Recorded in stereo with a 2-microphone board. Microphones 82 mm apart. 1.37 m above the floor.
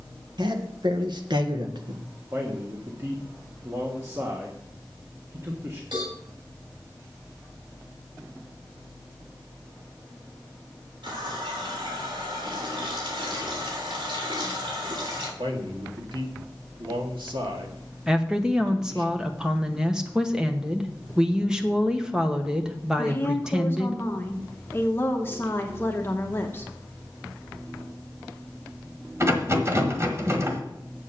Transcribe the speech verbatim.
That fairly staggered him. Finally, with a deep, long sigh, he took the ship. Finally, with a deep, long sigh. After the onslaught upon the nest was ended, we usually followed it by a pretended... Her hand closed on mine. A low sigh fluttered on her lips.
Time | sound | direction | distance
0.4 | a man speaking | 65° right (ahead or behind) | 1.4 m
2.3 | a man speaking | 30° right (ahead or behind) | 1.4 m
5.9 | a cowbell | 85° right | 6.5 m
11.0 | a running tap | 80° right | 3 m
15.4 | a man speaking | 80° right | 2 m
18.1 | a woman speaking | 10° right (ahead or behind) | 1.2 m
23.0 | a woman speaking | 25° left (ahead or behind) | 1.1 m
29.2 | a rattle | 35° right (ahead or behind) | 1.4 m